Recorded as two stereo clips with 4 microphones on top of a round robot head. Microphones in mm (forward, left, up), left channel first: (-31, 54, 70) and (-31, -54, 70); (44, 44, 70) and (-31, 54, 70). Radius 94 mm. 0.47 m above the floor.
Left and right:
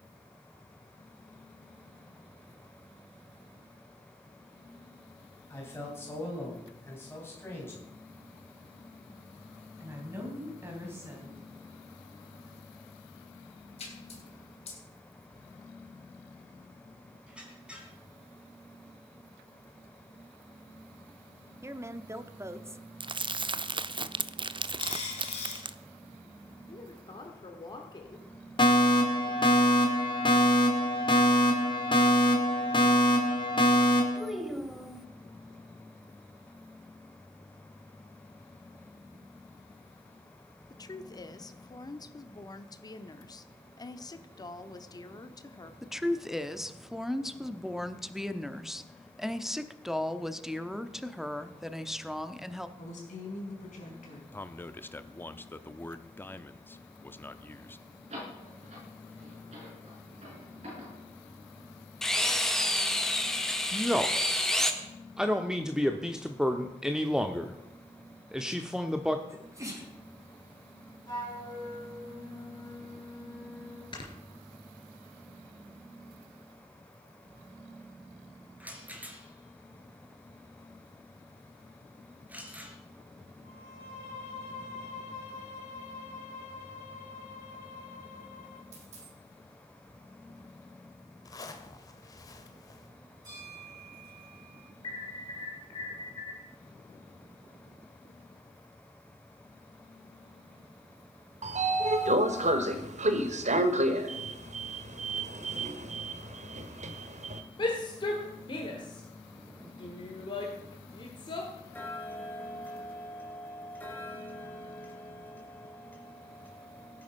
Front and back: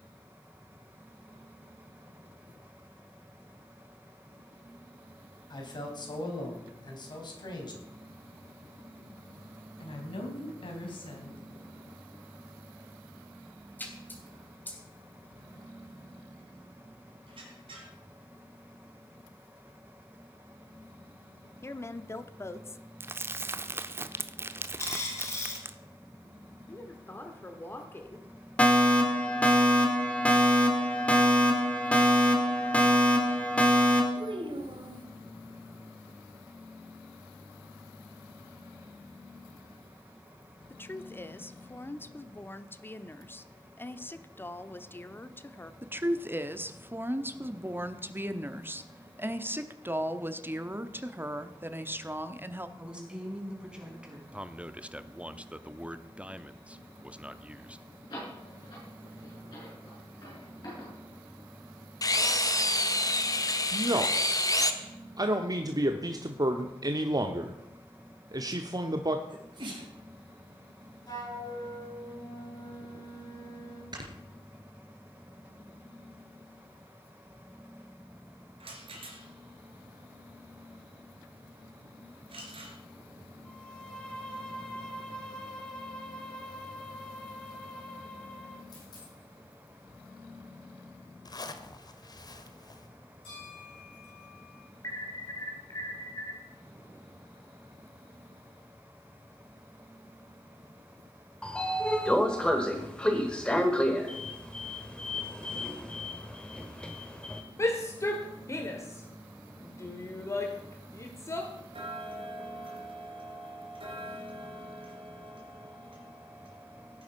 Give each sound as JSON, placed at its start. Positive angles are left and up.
{"t": 5.5, "sound": "a man speaking", "azimuth_deg": 20, "distance_m": 3.5}
{"t": 9.8, "sound": "a woman speaking", "azimuth_deg": -20, "distance_m": 3.5}
{"t": 13.8, "sound": "a splash", "azimuth_deg": 60, "distance_m": 3.5}
{"t": 17.3, "sound": "a squeak", "azimuth_deg": -170, "distance_m": 4.0}
{"t": 21.6, "sound": "a woman speaking", "azimuth_deg": -40, "distance_m": 0.8}
{"t": 23.0, "sound": "crumpling", "azimuth_deg": -130, "distance_m": 0.6}
{"t": 24.8, "sound": "a dropped coin", "azimuth_deg": 45, "distance_m": 3.5}
{"t": 26.7, "sound": "a woman speaking", "azimuth_deg": 45, "distance_m": 2.0}
{"t": 28.6, "sound": "a fire alarm", "azimuth_deg": 60, "distance_m": 2.5}
{"t": 34.1, "sound": "a child speaking", "azimuth_deg": -175, "distance_m": 2.0}
{"t": 40.7, "sound": "a woman speaking", "azimuth_deg": 50, "distance_m": 1.1}
{"t": 45.8, "sound": "a woman speaking", "azimuth_deg": -175, "distance_m": 1.0}
{"t": 52.8, "sound": "a woman speaking", "azimuth_deg": 95, "distance_m": 5.0}
{"t": 54.3, "sound": "a man speaking", "azimuth_deg": 125, "distance_m": 0.9}
{"t": 58.1, "sound": "a door slam", "azimuth_deg": -55, "distance_m": 6.0}
{"t": 62.0, "sound": "a drill", "azimuth_deg": 5, "distance_m": 1.3}
{"t": 63.7, "sound": "a man speaking", "azimuth_deg": -175, "distance_m": 0.9}
{"t": 69.3, "sound": "a sneeze", "azimuth_deg": -155, "distance_m": 5.0}
{"t": 71.1, "sound": "a flute", "azimuth_deg": 30, "distance_m": 4.5}
{"t": 73.9, "sound": "snoring", "azimuth_deg": 140, "distance_m": 3.0}
{"t": 78.6, "sound": "a rattle", "azimuth_deg": -165, "distance_m": 2.5}
{"t": 83.5, "sound": "a violin", "azimuth_deg": 70, "distance_m": 3.0}
{"t": 88.7, "sound": "a dropped coin", "azimuth_deg": -55, "distance_m": 4.0}
{"t": 91.2, "sound": "a zipper", "azimuth_deg": 30, "distance_m": 1.2}
{"t": 93.2, "sound": "a bell", "azimuth_deg": -30, "distance_m": 9.0}
{"t": 94.8, "sound": "an alarm", "azimuth_deg": 40, "distance_m": 3.0}
{"t": 101.4, "sound": "a sliding door", "azimuth_deg": -85, "distance_m": 1.2}
{"t": 107.6, "sound": "a shout", "azimuth_deg": 45, "distance_m": 1.6}
{"t": 111.7, "sound": "ticking", "azimuth_deg": 165, "distance_m": 3.0}